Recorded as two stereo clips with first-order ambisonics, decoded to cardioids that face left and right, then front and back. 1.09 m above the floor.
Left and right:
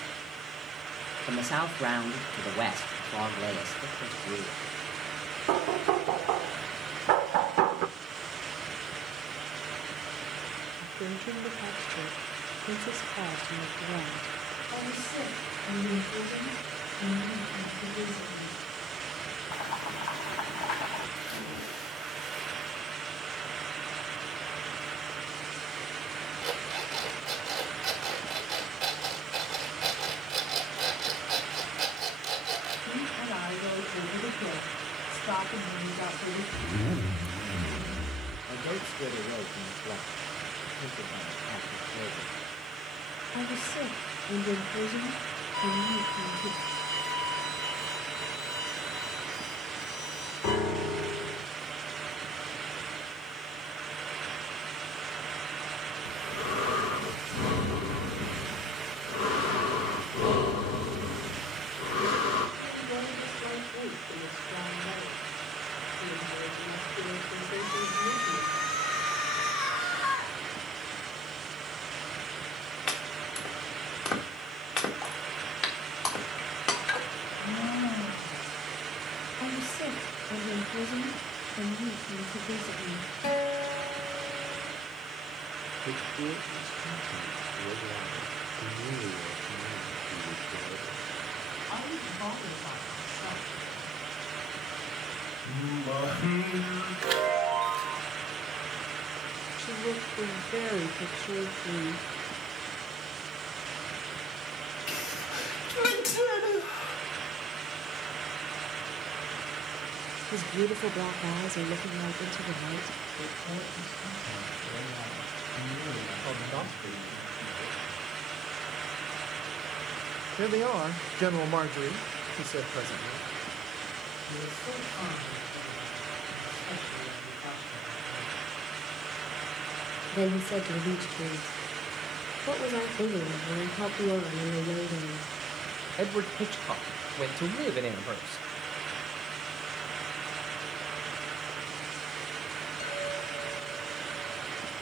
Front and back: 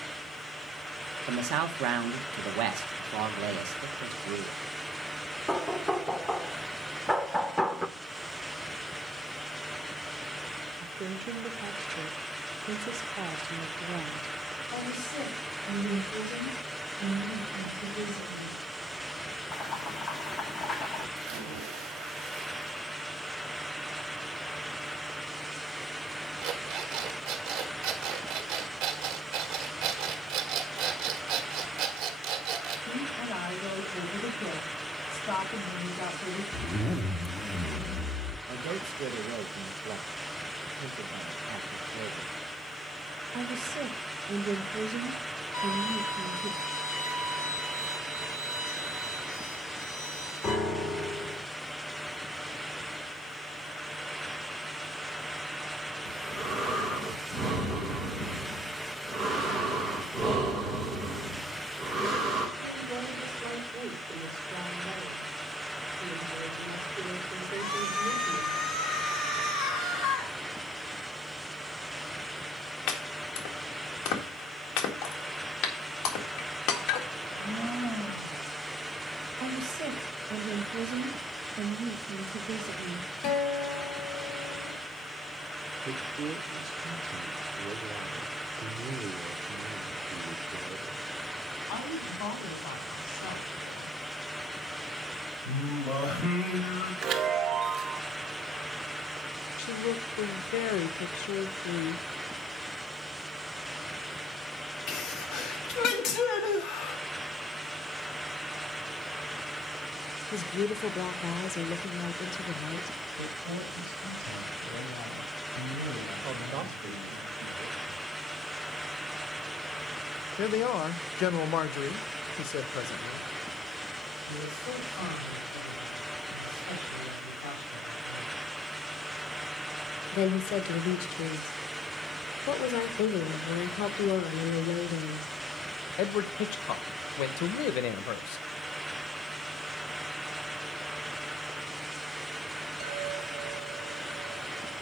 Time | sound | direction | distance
1.3 | a man speaking | 165° right | 1.0 m
5.5 | knocking | 95° right | 0.5 m
10.8 | a woman speaking | 120° right | 0.6 m
14.7 | a woman speaking | 70° left | 5 m
19.5 | boiling | 75° left | 2 m
21.2 | a splash | 155° left | 2 m
26.4 | an alarm clock | 155° right | 1.5 m
32.9 | a woman speaking | 75° left | 2.0 m
36.5 | a zipper | 40° left | 0.6 m
38.5 | a man speaking | 135° left | 0.9 m
43.3 | a woman speaking | 120° left | 1.0 m
45.5 | a violin | 60° left | 6.5 m
50.4 | a piano | 65° left | 2 m
56.0 | breathing | 105° left | 2.5 m
62.6 | a woman speaking | 110° left | 3.5 m
67.5 | a shout | 45° left | 6 m
72.9 | chopping | 35° left | 1.6 m
77.2 | a blender | 95° left | 3 m
79.4 | a woman speaking | 140° left | 1.5 m
83.2 | a guitar | 50° left | 2 m
85.8 | a man speaking | 125° right | 0.8 m
91.7 | a woman speaking | 30° left | 4.5 m
95.4 | singing | 80° left | 4 m
97.0 | a chime | 140° right | 1.3 m
99.6 | a woman speaking | 5° right | 0.7 m
104.9 | a sneeze | 50° left | 1.7 m
110.3 | a woman speaking | 60° right | 0.5 m
113.2 | a man speaking | 35° left | 5.5 m
116.2 | a man speaking | 135° right | 1.2 m
120.4 | a man speaking | 45° right | 0.5 m
124.3 | a man speaking | 35° left | 3.5 m
130.1 | a woman speaking | 5° left | 0.9 m
136.0 | a man speaking | 20° right | 0.7 m
142.8 | a chime | 105° left | 3.5 m